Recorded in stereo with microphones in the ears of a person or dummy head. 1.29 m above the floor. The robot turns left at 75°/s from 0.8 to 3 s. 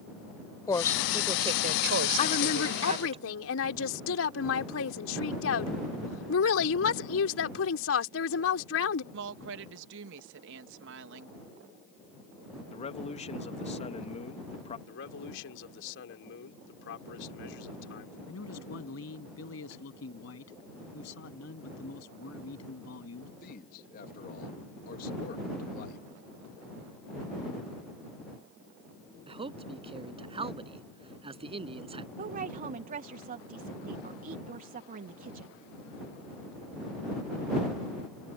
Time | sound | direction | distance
0.7 | a woman speaking | 20° left | ?
2.2 | a woman speaking | 145° left | ?
9.1 | a woman speaking | 70° right (ahead or behind) | ?
12.7 | a man speaking | 35° left (ahead or behind) | ?
14.9 | a man speaking | 70° left (ahead or behind) | ?
18.3 | a man speaking | 75° left (ahead or behind) | ?
23.4 | a man speaking | 50° left (ahead or behind) | ?
29.3 | a man speaking | 30° right (ahead or behind) | ?
32.2 | a woman speaking | 40° right (ahead or behind) | ?